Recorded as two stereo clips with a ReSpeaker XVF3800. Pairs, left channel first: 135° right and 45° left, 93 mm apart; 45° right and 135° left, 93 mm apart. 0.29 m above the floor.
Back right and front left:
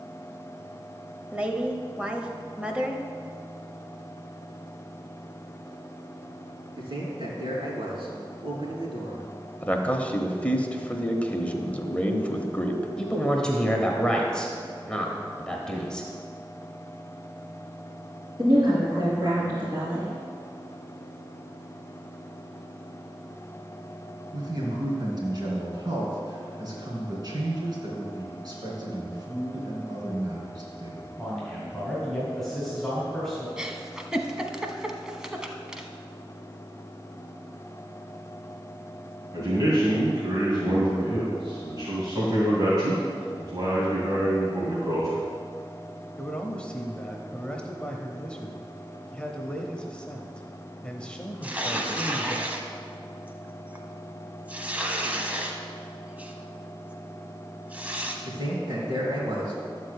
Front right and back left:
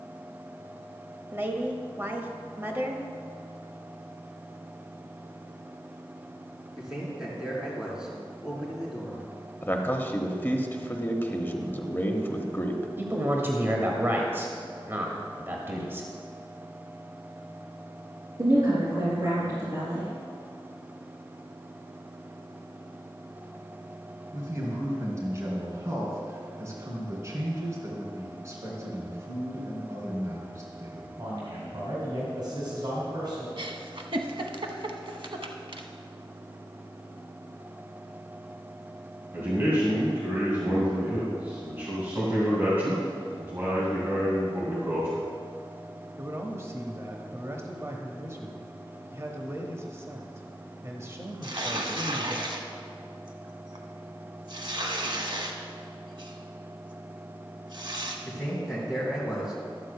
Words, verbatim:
Lady, wife, mother. The same that there I was, opening the door. Rakashi the feast for the occasion was arranged with grape. People wanted to hear about rights, not about duties. The newcomer glared round at the ballet. With the improvement in general health has come the changes that would be expected in food and other matters today. On Empire, the emphasis is on personal. Education creates wonderful hills and shows something of virtue that lies behind what we call. It would almost seem that, arrested by her misery, he had delayed his ascent and shown himself in the best. To think that there I was,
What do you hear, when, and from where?
1.3 s a woman speaking: 105° left, 1.2 m
6.8 s a man speaking: 55° left, 3.5 m
9.6 s a man speaking: 80° right, 1.0 m
13.0 s a man speaking: 155° left, 1.2 m
18.4 s a woman speaking: 95° left, 4.5 m
24.3 s a man speaking: 85° left, 3.5 m
31.2 s a man speaking: 140° left, 2.5 m
33.6 s a giggle: 125° left, 0.9 m
39.3 s a man speaking: 80° left, 2.5 m
46.2 s a man speaking: 155° left, 1.0 m
51.4 s tearing paper: 115° left, 1.1 m
58.2 s a man speaking: 55° left, 3 m